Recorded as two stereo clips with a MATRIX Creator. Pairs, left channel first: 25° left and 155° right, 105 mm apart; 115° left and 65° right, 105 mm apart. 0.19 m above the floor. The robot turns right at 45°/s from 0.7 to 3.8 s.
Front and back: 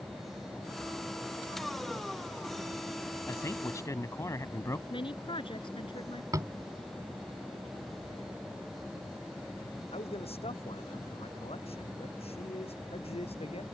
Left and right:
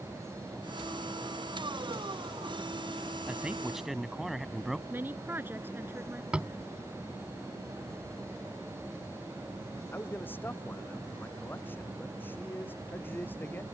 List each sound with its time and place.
3.3 s a man speaking: 5° right; by 4.8 s 20° left
4.9 s a woman speaking: straight ahead
6.3 s tapping: 140° right
9.9 s a man speaking: 40° left